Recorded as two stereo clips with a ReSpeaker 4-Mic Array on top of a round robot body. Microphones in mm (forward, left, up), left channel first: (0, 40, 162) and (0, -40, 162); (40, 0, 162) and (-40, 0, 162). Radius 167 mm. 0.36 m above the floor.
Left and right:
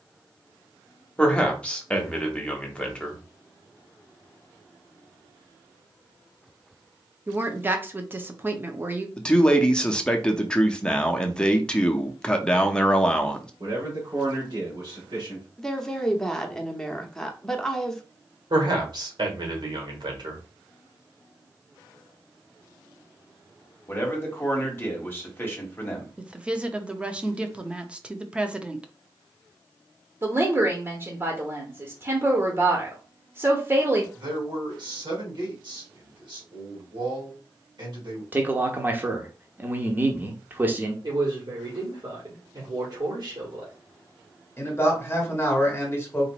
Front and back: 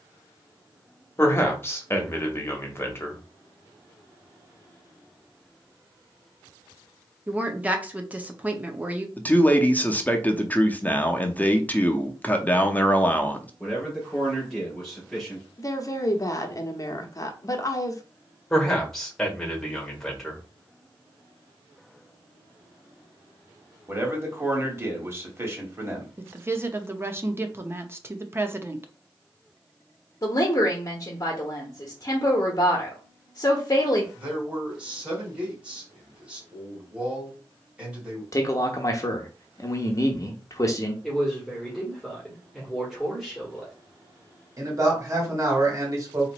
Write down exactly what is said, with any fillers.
"Perhaps," admitted the young inventor. You weren't vexed with disappointment, were you? The two ladies suspected the truth now, and they, too, cut down their allowance. Whatever the coroner did was sufficient. They're very bad in America, but I've... Perhaps, admitted the young inventor. Whatever the coroner did was sufficient for them. It's the visit of the Russian diplomats to the president. The lingering mentioned by Delenz is tempo rubato, so fatally... There were seven gates in this old wall, and they... Take a lock of my fur, and when you need me, twist it in. It was very dignified, and wore tortoiseshell blood. In about half an hour, Andy spoke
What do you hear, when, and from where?
1.2 s a man speaking: 25° left, 1.4 m
7.3 s a woman speaking: 125° right, 1.0 m
9.2 s a man speaking: 30° left, 0.9 m
13.6 s a man speaking: 80° right, 2.5 m
15.6 s a woman speaking: 10° left, 1.0 m
18.5 s a man speaking: 85° right, 1.9 m
23.9 s a man speaking: 140° left, 1.8 m
26.2 s a woman speaking: 155° right, 0.8 m
30.2 s a woman speaking: 40° right, 1.1 m
34.1 s a man speaking: 105° right, 2.5 m
38.3 s a man speaking: 30° right, 1.1 m
41.0 s a man speaking: 90° right, 1.9 m
44.6 s a man speaking: 145° left, 1.8 m